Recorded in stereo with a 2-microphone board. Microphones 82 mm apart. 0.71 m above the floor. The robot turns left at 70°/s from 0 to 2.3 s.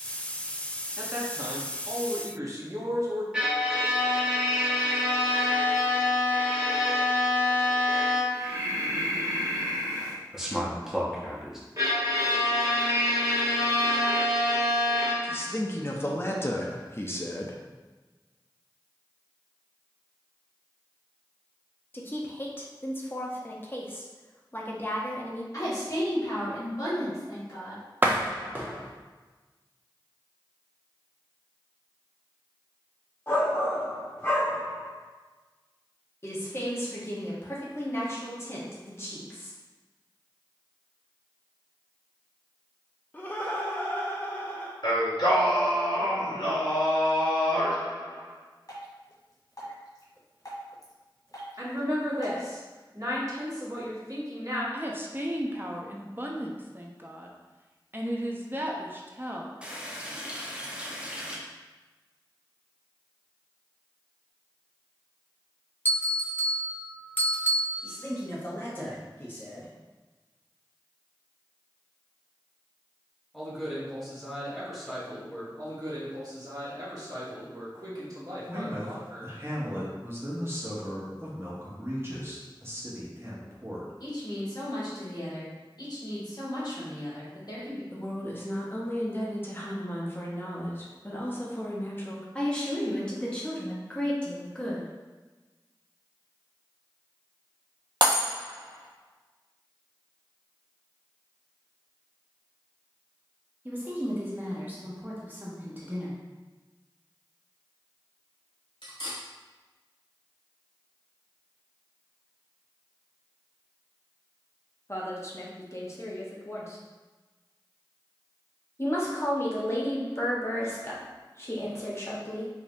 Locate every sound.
1.0 s a man speaking: 20° right, 0.8 m; by 3.2 s 115° right, 0.8 m
3.3 s a violin: 10° right (ahead or behind), 1.3 m
8.3 s breathing: 40° right (ahead or behind), 1.2 m
10.3 s a man speaking: 5° right (ahead or behind), 0.8 m
11.8 s a violin: 45° right (ahead or behind), 1.4 m
15.2 s a man speaking: 30° left (ahead or behind), 0.5 m
21.9 s a woman speaking: 25° left (ahead or behind), 0.7 m
25.5 s a woman speaking: 40° left (ahead or behind), 1.7 m
28.0 s a door slam: 25° right (ahead or behind), 0.8 m
33.3 s a shout: 30° left (ahead or behind), 1.7 m
36.2 s a woman speaking: 30° left (ahead or behind), 1.0 m
43.1 s laughter: 20° left (ahead or behind), 0.5 m
44.8 s singing: 70° left (ahead or behind), 1.8 m
48.7 s dripping: 45° left (ahead or behind), 1.3 m
51.6 s a woman speaking: 45° right (ahead or behind), 1.4 m
54.7 s a woman speaking: 25° right (ahead or behind), 0.5 m
59.6 s a running tap: 10° right (ahead or behind), 0.7 m
65.8 s a bell: 25° left (ahead or behind), 0.9 m
67.8 s a man speaking: 25° left (ahead or behind), 1.2 m
73.3 s a man speaking: 5° left (ahead or behind), 1.6 m
75.6 s a man speaking: 50° right (ahead or behind), 1.5 m
78.5 s a man speaking: 30° right (ahead or behind), 1.0 m
84.0 s a woman speaking: 55° left (ahead or behind), 1.5 m
87.9 s a woman speaking: 25° left (ahead or behind), 0.7 m
92.3 s a woman speaking: 10° left (ahead or behind), 0.8 m
98.0 s breaking glass: 70° right (ahead or behind), 1.3 m
103.7 s a woman speaking: 25° right (ahead or behind), 0.8 m
108.8 s cutlery clinking: 80° left, 1.5 m
114.9 s a woman speaking: 35° left (ahead or behind), 0.8 m
118.8 s a woman speaking: 30° left (ahead or behind), 0.9 m